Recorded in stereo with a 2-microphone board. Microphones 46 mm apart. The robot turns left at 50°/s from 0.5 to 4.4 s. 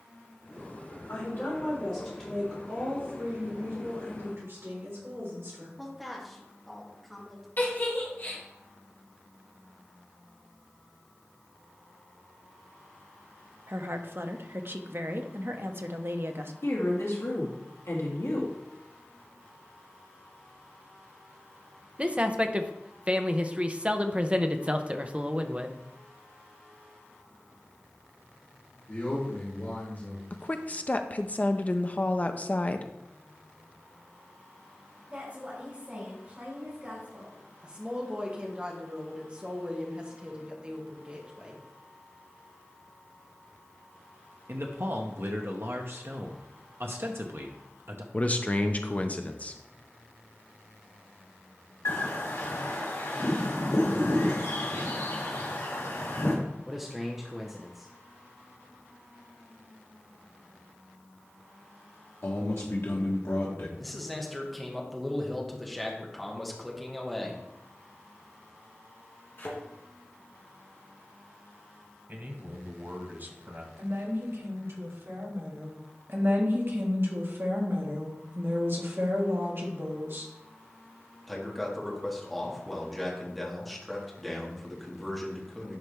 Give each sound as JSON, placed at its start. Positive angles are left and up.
{"t": 1.1, "sound": "a woman speaking", "azimuth_deg": 60, "distance_m": 4.0}
{"t": 5.8, "sound": "a woman speaking", "side_deg": 0, "distance_m": 1.9}
{"t": 7.6, "sound": "a giggle", "side_deg": 40, "distance_m": 2.0}
{"t": 13.7, "sound": "a woman speaking", "side_deg": -55, "distance_m": 0.7}
{"t": 16.6, "sound": "a woman speaking", "side_deg": 75, "distance_m": 2.0}
{"t": 22.0, "sound": "a man speaking", "side_deg": -25, "distance_m": 0.6}
{"t": 28.9, "sound": "a man speaking", "side_deg": 40, "distance_m": 3.5}
{"t": 30.3, "sound": "a woman speaking", "side_deg": 35, "distance_m": 0.6}
{"t": 35.1, "sound": "a woman speaking", "side_deg": -35, "distance_m": 4.0}
{"t": 37.6, "sound": "a woman speaking", "side_deg": -25, "distance_m": 1.7}
{"t": 44.5, "sound": "a man speaking", "side_deg": -60, "distance_m": 0.7}
{"t": 48.1, "sound": "a man speaking", "side_deg": 30, "distance_m": 0.7}
{"t": 51.9, "sound": "a bird", "side_deg": 85, "distance_m": 2.5}
{"t": 56.7, "sound": "a man speaking", "side_deg": -10, "distance_m": 0.8}
{"t": 62.2, "sound": "a man speaking", "side_deg": 70, "distance_m": 1.2}
{"t": 63.8, "sound": "a man speaking", "side_deg": 5, "distance_m": 1.5}
{"t": 69.4, "sound": "a thud", "side_deg": 50, "distance_m": 2.5}
{"t": 72.1, "sound": "a man speaking", "side_deg": -50, "distance_m": 1.3}
{"t": 73.8, "sound": "a woman speaking", "side_deg": -75, "distance_m": 2.0}
{"t": 76.1, "sound": "a woman speaking", "side_deg": -55, "distance_m": 1.6}
{"t": 81.3, "sound": "a man speaking", "side_deg": 5, "distance_m": 1.8}